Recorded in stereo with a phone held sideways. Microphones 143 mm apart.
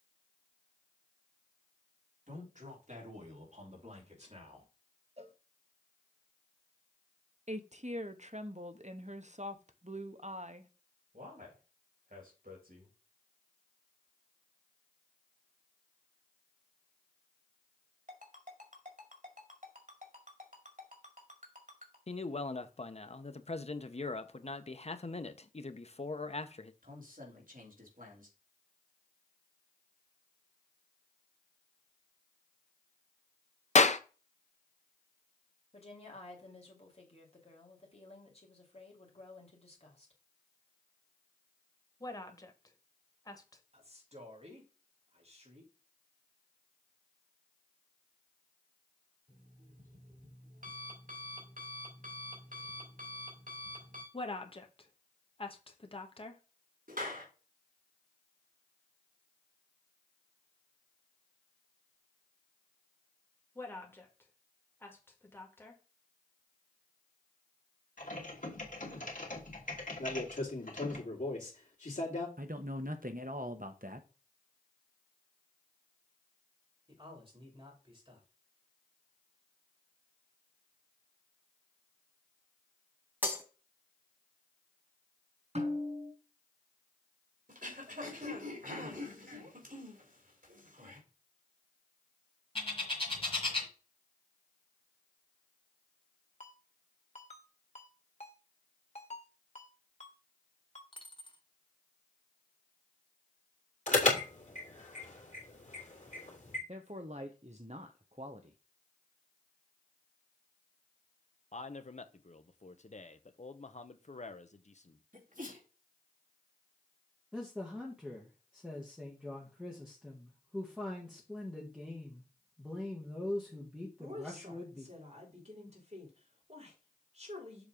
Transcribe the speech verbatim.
Don't drop that oil upon the blankets now. A tear trembled in her soft blue eye. Why? Asked Betsy. He knew well enough by now that the President of Europe would not be half a minute, either before or after it. Tom suddenly changed his plans. Virginia eyed the miserable figure of the girl with a feeling that she was afraid would grow into disgust. What object? Asked. A story? I shrieked. What object? Asked the doctor. What object? Asked the doctor. Not yet trusting the tones of her voice, she sat down. I don't know nothing at all about that. The olives need not be stuffed. Therefore, light is not a quality. I never met the girl before today, but old Mohammed Ferreira is a decent... As the hunter, says Saint John Chrysostom, who finds splendid game, blame those who beat the brushwood... Be- said I, beginning to faint. Why, surely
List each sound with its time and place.
2.3 s a man speaking: 65° right (ahead or behind), 4 m; by 4.7 s 50° right (ahead or behind), 3 m
5.2 s a cowbell: 45° right (ahead or behind), 0.8 m
7.5 s a woman speaking: 55° right (ahead or behind), 0.8 m
11.1 s a man speaking: 85° right, 2.5 m
18.1 s a ringtone: 65° right (ahead or behind), 1.9 m
22.1 s a man speaking: 50° left (ahead or behind), 0.7 m
26.8 s a man speaking: 80° right, 2.5 m
33.8 s a clap: 55° left (ahead or behind), 0.7 m
35.7 s a woman speaking: 45° left (ahead or behind), 2.5 m
42.0 s a woman speaking: 25° left (ahead or behind), 1.2 m
43.7 s a man speaking: 50° right (ahead or behind), 4 m
49.3 s an alarm clock: 75° right (ahead or behind), 3.5 m
54.1 s a woman speaking: 40° left (ahead or behind), 1.2 m
56.9 s a clap: 90° right, 4 m
63.5 s a woman speaking: 15° left (ahead or behind), 1.9 m
68.0 s typing on a keyboard: 65° left (ahead or behind), 2 m
70.0 s a man speaking: 60° left (ahead or behind), 2.5 m
72.4 s a man speaking: 80° right, 0.8 m
76.9 s a man speaking: 40° right (ahead or behind), 3 m
83.2 s breaking glass: 15° right (ahead or behind), 1.9 m
85.5 s a snare drum: 50° right (ahead or behind), 4.5 m
87.5 s throat clearing: 80° right, 2.5 m
92.5 s a bird: 40° left (ahead or behind), 2.5 m
96.4 s a ringtone: 55° left (ahead or behind), 1.6 m
100.9 s a dropped coin: 35° left (ahead or behind), 1.1 m
103.9 s an alarm: 60° left (ahead or behind), 3 m
106.7 s a man speaking: 50° right (ahead or behind), 0.7 m
111.5 s a man speaking: 55° left (ahead or behind), 0.8 m
115.1 s a sneeze: 70° right (ahead or behind), 3 m
117.3 s a man speaking: 5° right (ahead or behind), 1.5 m
124.0 s a woman speaking: 50° right (ahead or behind), 3.5 m